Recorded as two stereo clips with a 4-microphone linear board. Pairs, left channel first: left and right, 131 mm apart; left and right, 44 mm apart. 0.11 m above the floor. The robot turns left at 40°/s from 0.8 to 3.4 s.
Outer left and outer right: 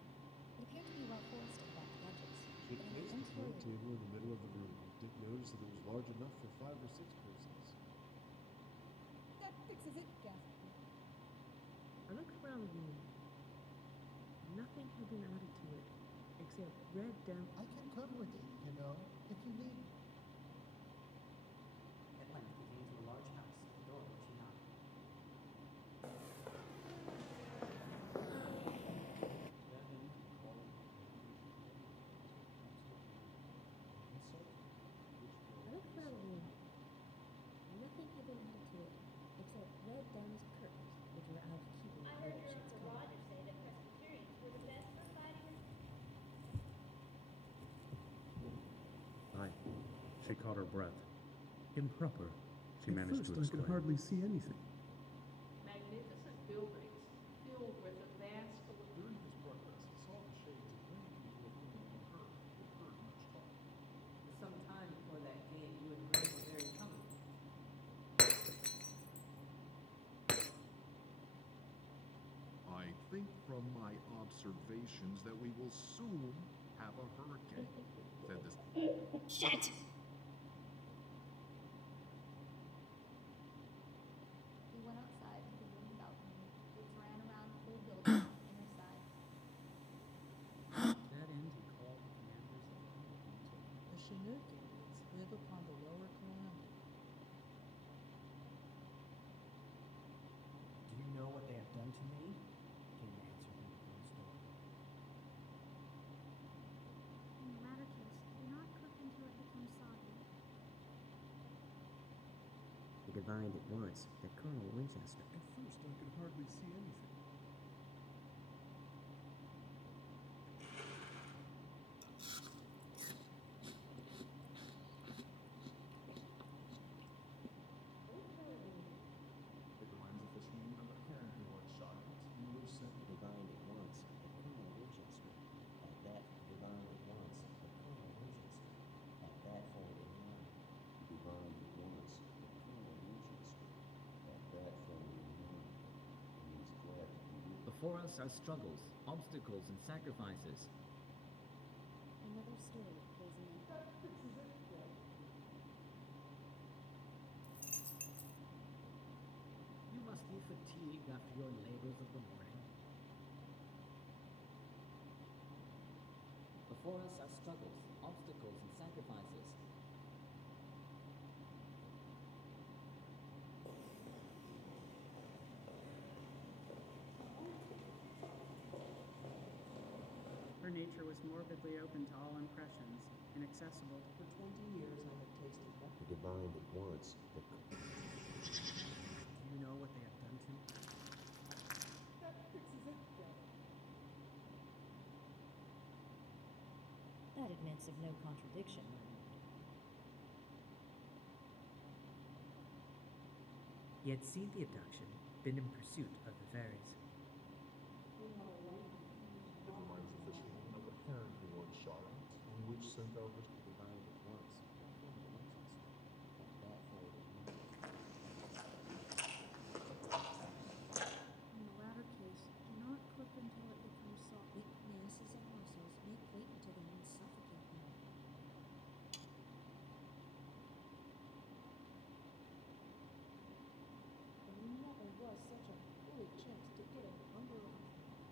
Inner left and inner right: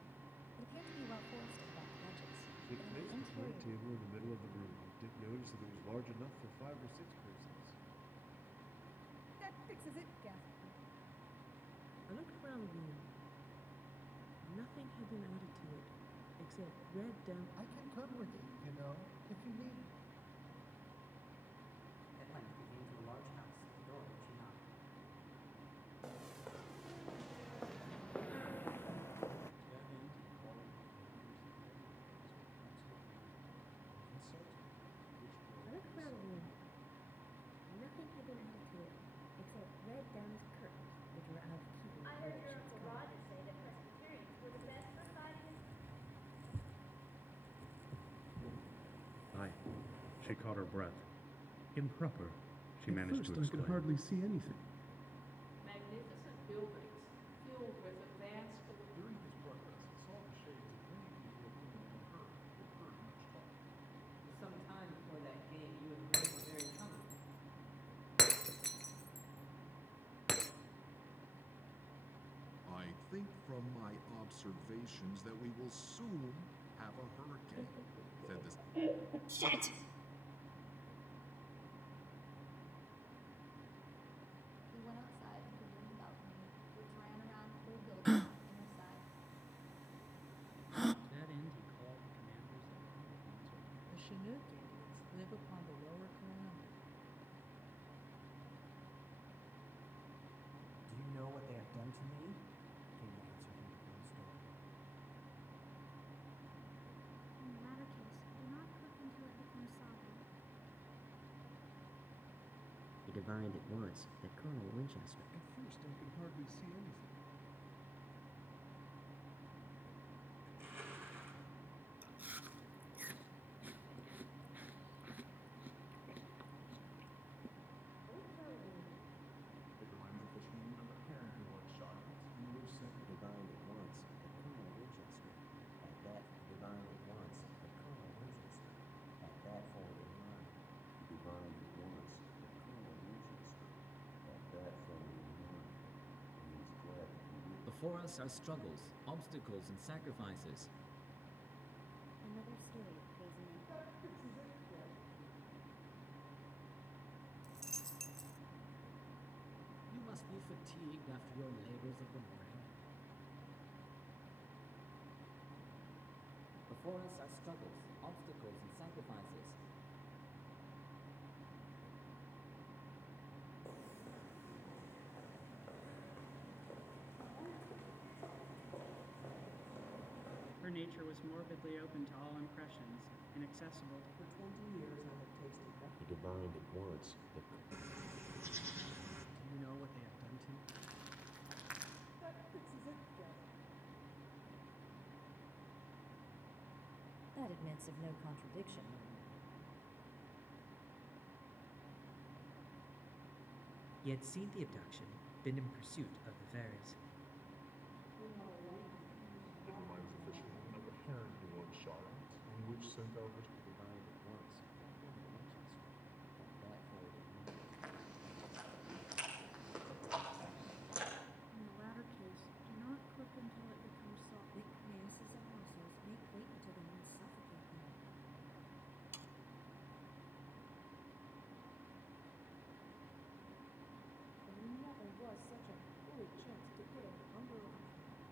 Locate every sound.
0.6 s a woman speaking: 70° left, 3.5 m; by 3.6 s 35° right, 3.5 m
2.6 s a man speaking: 90° right, 2.5 m; by 7.8 s 120° right, 2.5 m
9.4 s a woman speaking: 45° right (ahead or behind), 1.8 m
12.1 s a woman speaking: 5° right (ahead or behind), 1.3 m
17.6 s a man speaking: 40° right (ahead or behind), 3.5 m
22.2 s a man speaking: 30° left (ahead or behind), 8.5 m
26.0 s footsteps: 15° right (ahead or behind), 2.0 m; by 29.5 s 85° left, 0.9 m
29.6 s a man speaking: 10° left (ahead or behind), 5 m
35.7 s a woman speaking: 35° left (ahead or behind), 2.0 m
42.0 s a woman speaking: 55° left (ahead or behind), 8 m
44.5 s keys jangling: 55° right (ahead or behind), 1.3 m
49.3 s a man speaking: 30° left (ahead or behind), 1.2 m
52.9 s a man speaking: 25° right (ahead or behind), 1.2 m
55.6 s a woman speaking: 5° right (ahead or behind), 9.5 m
58.9 s a man speaking: 35° right (ahead or behind), 6.5 m
64.3 s a man speaking: 20° right (ahead or behind), 9.5 m
66.1 s breaking glass: 5° left (ahead or behind), 1.2 m
72.7 s a man speaking: 10° right (ahead or behind), 1.1 m
77.6 s laughter: 45° right (ahead or behind), 2.5 m
79.3 s a shout: 65° right (ahead or behind), 3.5 m
84.7 s a woman speaking: centre (ahead or behind), 4 m
88.0 s a gasp: 5° left (ahead or behind), 0.7 m
91.0 s a man speaking: 30° right (ahead or behind), 1.4 m
93.9 s a woman speaking: 30° right (ahead or behind), 1.9 m
100.9 s a man speaking: 55° right (ahead or behind), 4 m
107.4 s a woman speaking: 5° right (ahead or behind), 1.3 m
113.1 s a man speaking: 25° right (ahead or behind), 1.1 m
115.3 s a man speaking: 20° left (ahead or behind), 1.7 m
120.5 s crushing: 55° right (ahead or behind), 9 m
122.0 s chewing: 40° right (ahead or behind), 1.0 m
128.1 s a woman speaking: 60° left (ahead or behind), 5 m
129.8 s a man speaking: 35° right (ahead or behind), 5 m
133.0 s a man speaking: 60° right (ahead or behind), 2.5 m
136.4 s a man speaking: 60° left (ahead or behind), 6.5 m
141.0 s a man speaking: 50° left (ahead or behind), 5 m
147.7 s a man speaking: 10° right (ahead or behind), 1.2 m
152.2 s a woman speaking: 40° right (ahead or behind), 2 m
153.7 s a woman speaking: 5° right (ahead or behind), 5.5 m
157.4 s a dropped coin: 10° left (ahead or behind), 0.7 m
159.9 s a man speaking: 10° right (ahead or behind), 1.6 m
166.7 s a man speaking: 50° right (ahead or behind), 4 m
173.7 s footsteps: 65° left (ahead or behind), 9.5 m; by 180.5 s 40° left (ahead or behind), 11 m
180.6 s a man speaking: 20° left (ahead or behind), 1.5 m
184.2 s a woman speaking: 35° left (ahead or behind), 6 m
186.0 s a man speaking: 25° right (ahead or behind), 2.5 m
187.7 s a bird: 75° right (ahead or behind), 4 m
189.3 s a man speaking: 20° right (ahead or behind), 1.1 m
190.7 s crumpling: 30° right (ahead or behind), 5.5 m
192.2 s a woman speaking: 65° right (ahead or behind), 6 m
197.3 s a woman speaking: 60° right (ahead or behind), 2.5 m
204.0 s a man speaking: 15° left (ahead or behind), 1.5 m
208.2 s a woman speaking: 10° left (ahead or behind), 8.5 m
209.7 s a man speaking: 40° right (ahead or behind), 3.5 m
213.6 s a man speaking: 25° right (ahead or behind), 3.5 m
217.5 s chewing: 20° right (ahead or behind), 6.5 m
221.5 s a woman speaking: 35° right (ahead or behind), 1.6 m
224.5 s a woman speaking: 35° left (ahead or behind), 2.5 m
229.1 s sawing: 55° right (ahead or behind), 0.6 m
234.5 s a woman speaking: 45° left (ahead or behind), 4 m
237.3 s a man speaking: 60° right (ahead or behind), 6.5 m